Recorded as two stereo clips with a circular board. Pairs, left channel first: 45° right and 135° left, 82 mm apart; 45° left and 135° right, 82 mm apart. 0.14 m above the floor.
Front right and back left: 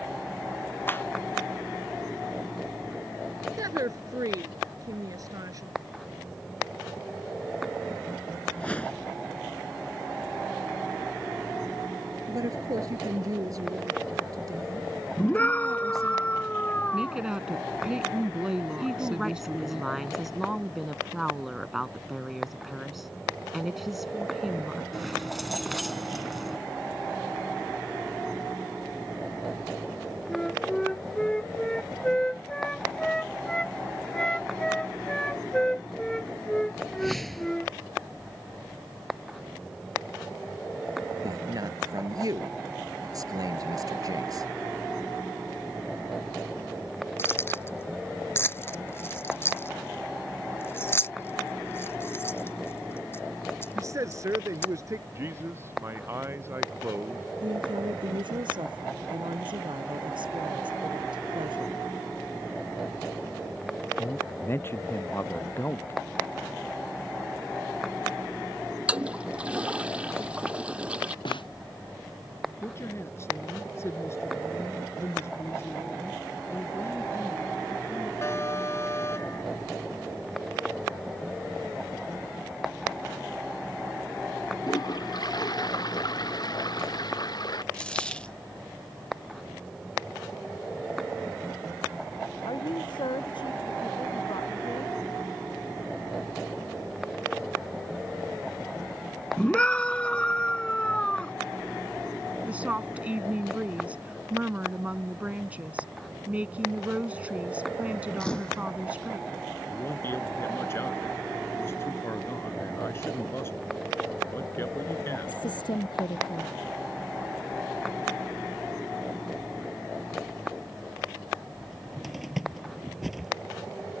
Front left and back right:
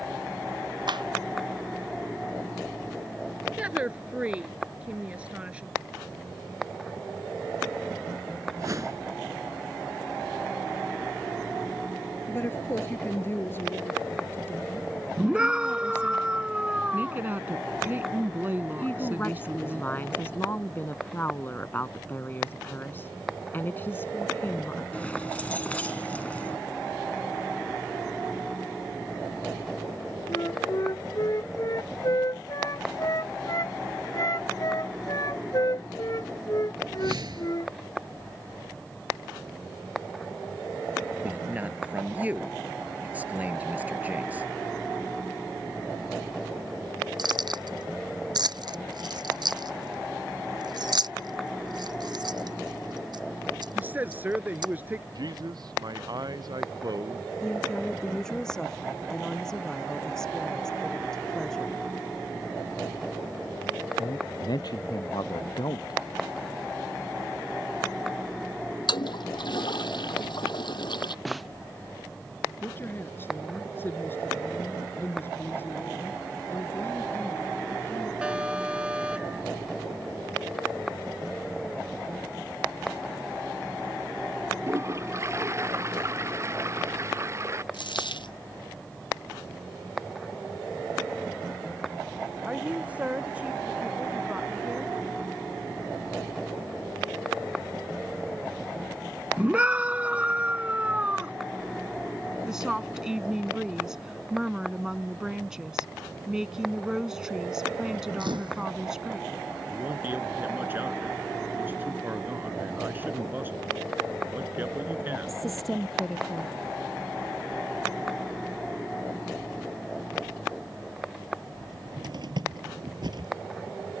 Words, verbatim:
They're free. Give me astonishing. But of course, you can do as you want to do. No! Make it out to Peyton Blaylock. He who writes these lines has long been a prowler about the barriers of Paris, and it is for him. You, exclaimed Mister Jinx. He said, sir, that he was taking Jesus, my eyes I closed. He encountered the usual suffering, and on his arrival experienced the last pleasure. Don't mention him, Mother, don't. Put your hats on, said Mister Bond in his breezy way, and glide on to Concord. Are you, sir, the chief of the people who brought me here? No! The soft evening breeze murmured among the branches, making the rose trees planted on her father's grave. You won't be able to get much out of him. He's too far gone, and I shouldn't fuss with him. But get what you can. System critical.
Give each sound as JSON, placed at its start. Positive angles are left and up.
{"t": 0.9, "sound": "a clap", "azimuth_deg": -110}
{"t": 3.6, "sound": "a woman speaking", "azimuth_deg": 155}
{"t": 8.5, "sound": "a whoosh", "azimuth_deg": -115}
{"t": 12.3, "sound": "a woman speaking", "azimuth_deg": 105}
{"t": 15.2, "sound": "a scream", "azimuth_deg": -75}
{"t": 16.9, "sound": "a woman speaking", "azimuth_deg": -160}
{"t": 18.8, "sound": "a woman speaking", "azimuth_deg": 50}
{"t": 24.9, "sound": "keys jangling", "azimuth_deg": 45}
{"t": 30.3, "sound": "a flute", "azimuth_deg": 30}
{"t": 37.0, "sound": "a whoosh", "azimuth_deg": -135}
{"t": 41.2, "sound": "a man speaking", "azimuth_deg": 160}
{"t": 47.2, "sound": "keys jangling", "azimuth_deg": -105}
{"t": 53.8, "sound": "a man speaking", "azimuth_deg": 165}
{"t": 55.1, "sound": "a man speaking", "azimuth_deg": -170}
{"t": 57.4, "sound": "a woman speaking", "azimuth_deg": 130}
{"t": 64.0, "sound": "a man speaking", "azimuth_deg": 15}
{"t": 68.9, "sound": "a toilet flushing", "azimuth_deg": 60}
{"t": 71.2, "sound": "a snare drum", "azimuth_deg": -45}
{"t": 72.6, "sound": "a woman speaking", "azimuth_deg": -5}
{"t": 78.2, "sound": "an alarm", "azimuth_deg": -70}
{"t": 84.7, "sound": "a toilet flushing", "azimuth_deg": -80}
{"t": 87.7, "sound": "a dropped coin", "azimuth_deg": 30}
{"t": 92.5, "sound": "a woman speaking", "azimuth_deg": -60}
{"t": 99.4, "sound": "a scream", "azimuth_deg": -95}
{"t": 102.4, "sound": "a woman speaking", "azimuth_deg": 160}
{"t": 108.2, "sound": "a camera shutter", "azimuth_deg": -125}
{"t": 109.7, "sound": "a man speaking", "azimuth_deg": -85}
{"t": 115.3, "sound": "a woman speaking", "azimuth_deg": -40}
{"t": 121.6, "sound": "a cupboard door", "azimuth_deg": -140}